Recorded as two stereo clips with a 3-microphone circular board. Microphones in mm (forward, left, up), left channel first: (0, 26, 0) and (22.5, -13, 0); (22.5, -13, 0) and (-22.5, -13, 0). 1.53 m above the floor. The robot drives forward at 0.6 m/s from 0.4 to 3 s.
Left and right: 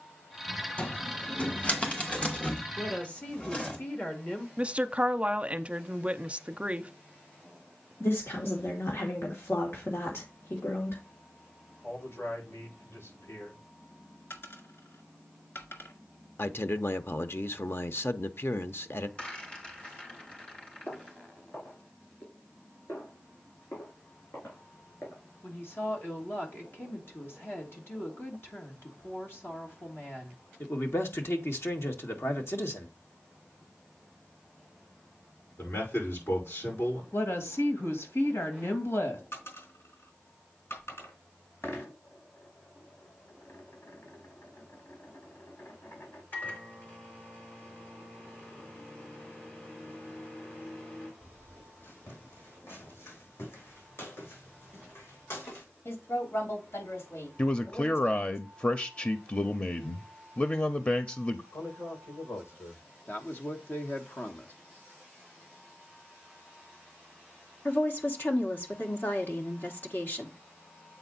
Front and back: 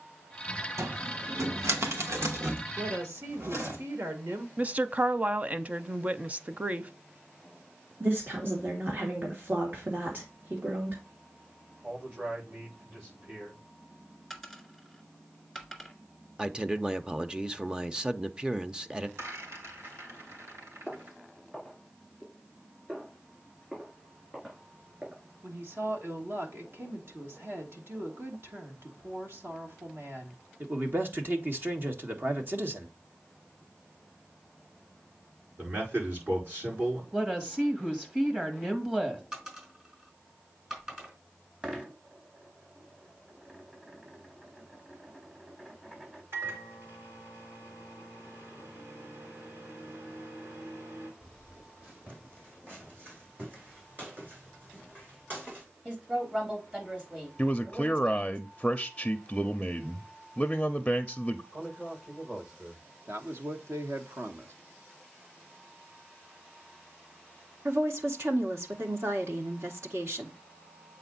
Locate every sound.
0.8 s a cupboard door: straight behind, 1.5 m
2.8 s a woman speaking: straight behind, 1.8 m
4.6 s a woman speaking: 120° right, 0.6 m
8.0 s a woman speaking: 140° left, 2 m
11.8 s a man speaking: 130° left, 6 m
14.3 s a dropped coin: 95° left, 1.8 m
16.4 s a man speaking: 110° left, 0.7 m
19.2 s a rattle: 175° right, 3 m
20.9 s footsteps: 105° left, 3 m; by 25.2 s 110° left, 6 m
25.4 s a woman speaking: 150° left, 2.5 m
30.6 s a man speaking: 140° left, 1.7 m
35.6 s a man speaking: 140° left, 5 m
37.1 s a woman speaking: 115° left, 2.5 m
39.3 s a dropped coin: 115° left, 4 m
41.6 s a dropped coin: 115° left, 4 m
46.3 s a microwave: 170° left, 2.5 m
51.2 s footsteps: 125° left, 3 m; by 55.6 s 135° left, 6 m
55.9 s a woman speaking: 120° left, 4 m
57.4 s a man speaking: 80° left, 0.6 m
61.5 s a man speaking: 105° left, 6.5 m
63.1 s a man speaking: 155° left, 1.4 m
67.7 s a woman speaking: 160° left, 1.7 m